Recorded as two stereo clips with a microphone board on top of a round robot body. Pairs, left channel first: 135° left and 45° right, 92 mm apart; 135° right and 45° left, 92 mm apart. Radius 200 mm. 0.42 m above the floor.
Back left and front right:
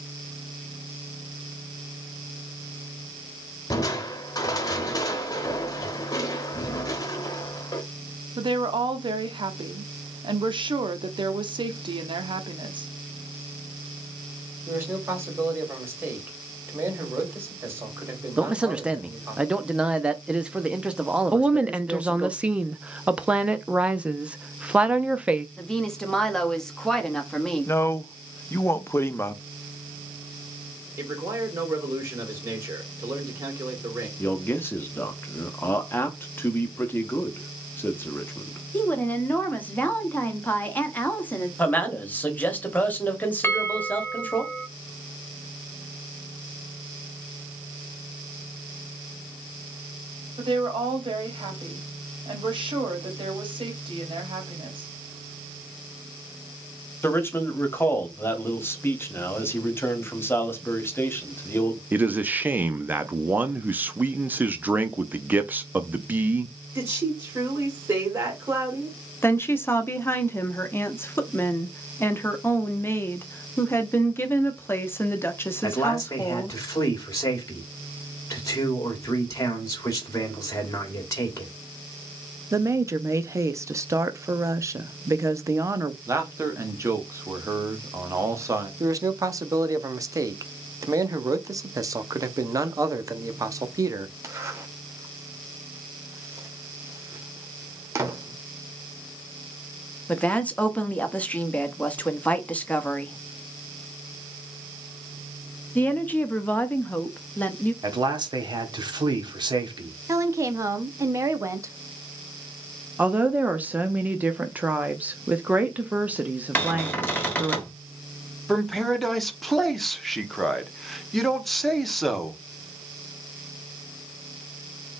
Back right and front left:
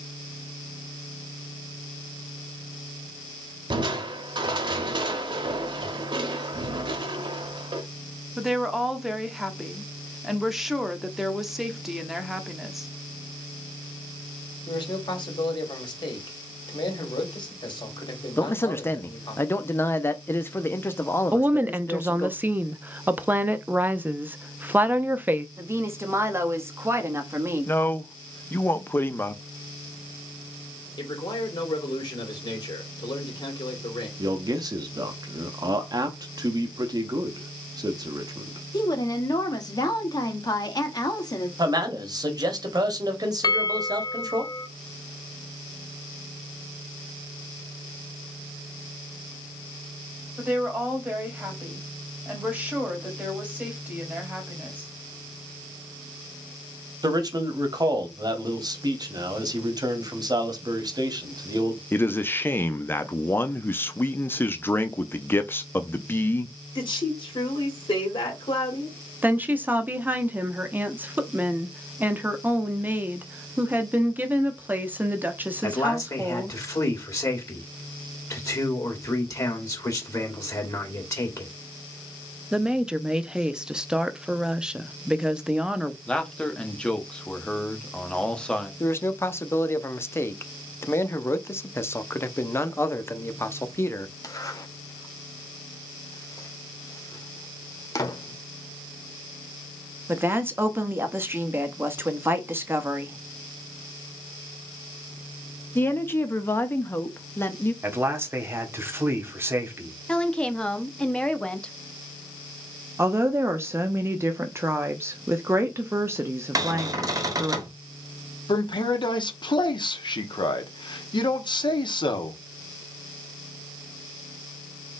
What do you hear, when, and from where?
3.7 s crushing: 80° left, 0.8 m
8.4 s a woman speaking: 40° right, 1.2 m
14.7 s a man speaking: 105° right, 2.5 m
18.4 s a man speaking: 110° right, 0.8 m
21.3 s a woman speaking: 15° left, 0.8 m
25.6 s a woman speaking: 55° left, 1.4 m
27.7 s a man speaking: 175° left, 0.8 m
31.0 s a man speaking: 95° right, 3 m
34.2 s a man speaking: 75° left, 1.0 m
38.7 s a woman speaking: 160° right, 1.9 m
41.6 s a man speaking: 70° left, 1.8 m
43.4 s a bell: 165° right, 1.1 m
50.4 s a woman speaking: 25° right, 3 m
57.0 s a man speaking: 75° left, 1.6 m
61.9 s a man speaking: 95° right, 0.7 m
66.8 s a woman speaking: 100° right, 2.5 m
69.2 s a woman speaking: 95° left, 1.2 m
75.6 s a man speaking: 175° right, 2 m
82.5 s a woman speaking: 30° right, 0.8 m
86.1 s a man speaking: 65° right, 1.3 m
88.8 s a man speaking: 80° right, 0.9 m
94.2 s a zipper: 95° right, 1.4 m
100.1 s a woman speaking: 80° left, 1.2 m
105.8 s a woman speaking: 175° right, 1.2 m
107.8 s a man speaking: 15° right, 1.4 m
110.1 s a woman speaking: 65° right, 1.1 m
113.0 s a woman speaking: 15° left, 1.0 m
116.5 s a cupboard door: 70° left, 1.7 m
118.5 s a man speaking: 135° right, 1.3 m